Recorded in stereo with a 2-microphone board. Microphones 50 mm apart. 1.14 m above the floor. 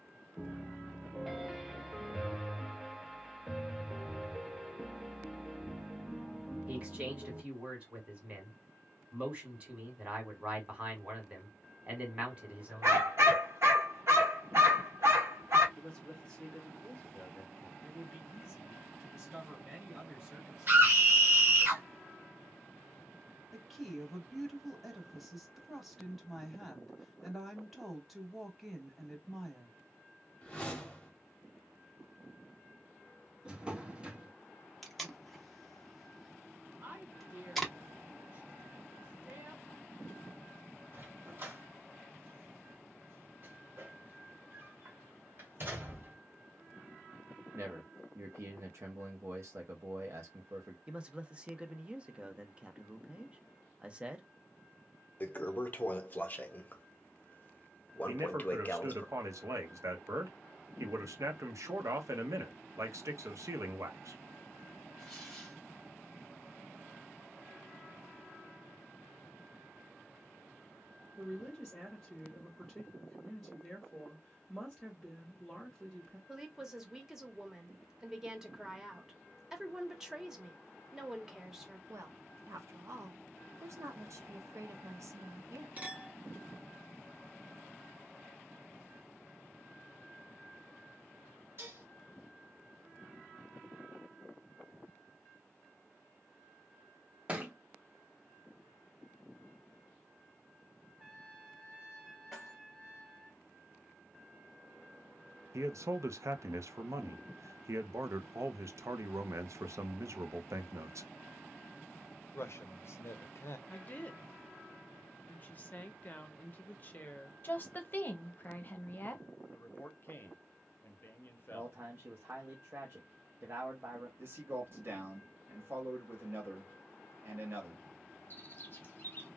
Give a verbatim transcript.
He exchanged a few words with his men, motioned to me that I would ride behind one of them, and then mounted his own. He was with the state of Wolfsburg. It would be easy to discover many other circumstances. The key of a beautiful edifice is thrust into my hand, and I'm told to walk in and admire. Never, he repeated in a trembling voice like a boy asking for a forgiveness. You must have left the sea a good many years ago, then, Captain Littlepage, I said. The Gerber toilet flushing. He never could have stood upon his legs, that bird. He would have snapped him short off in a minute, like sticks of sealing wax. The religious attitude of a particular community, therefore, must have been largely dependent. Philippe was as weak as a woman and began to cry out. Everyone betrays me. No one cares for... Well, after all, there's not much to be afraid of Monsignor here. He had sold his happiness for money. He had bartered all his tardy romance for some miserable banknotes. Russians never can. I did. And she sank down into the chair. Just the thing, cried Henriette. The report came, and Banyan fell. At all times she was highly tragic, devoured by... This he gulped down, and followed with another, and another.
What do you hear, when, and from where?
0.4 s a piano: 5° right (ahead or behind), 0.5 m
6.7 s a man speaking: 25° right (ahead or behind), 1.5 m
12.8 s a dog barking: 55° right (ahead or behind), 1.0 m
15.8 s a man speaking: 15° left (ahead or behind), 1.2 m
17.8 s a man speaking: 15° right (ahead or behind), 1.9 m
20.7 s a scream: 35° right (ahead or behind), 2 m
23.5 s a woman speaking: centre (ahead or behind), 1.2 m
30.4 s a whoosh: 20° left (ahead or behind), 1.0 m
33.5 s a drawer: 20° right (ahead or behind), 0.6 m
34.8 s tape being pulled: 5° left (ahead or behind), 0.9 m
36.8 s a woman speaking: 40° right (ahead or behind), 1.6 m
40.9 s a dog barking: 40° right (ahead or behind), 1.4 m
47.5 s a man speaking: 60° right (ahead or behind), 0.6 m
50.9 s a man speaking: 20° right (ahead or behind), 0.7 m
55.2 s a toilet flushing: 35° left (ahead or behind), 0.5 m
58.1 s a man speaking: 75° right (ahead or behind), 0.8 m
65.0 s tearing paper: 5° left (ahead or behind), 1.7 m
71.1 s a woman speaking: centre (ahead or behind), 1.5 m
76.3 s a woman speaking: 10° right (ahead or behind), 1.1 m
81.9 s a woman speaking: 70° right (ahead or behind), 0.8 m
85.8 s a clink: 30° right (ahead or behind), 1.2 m
91.6 s dishes clattering: 50° right (ahead or behind), 1.6 m
97.3 s a thud: 25° right (ahead or behind), 0.8 m
101.0 s a trumpet: 10° right (ahead or behind), 1.0 m
102.3 s keys jangling: centre (ahead or behind), 1.4 m
105.5 s a man speaking: 65° right (ahead or behind), 0.5 m
112.3 s a man speaking: 55° left (ahead or behind), 0.6 m
113.7 s a woman speaking: 30° left (ahead or behind), 0.7 m
117.4 s a woman speaking: 40° left (ahead or behind), 0.8 m
119.5 s a man speaking: 40° left (ahead or behind), 0.7 m
121.5 s a man speaking: 40° right (ahead or behind), 0.7 m
124.2 s a man speaking: 45° right (ahead or behind), 1.5 m
128.3 s a bird: 40° left (ahead or behind), 0.6 m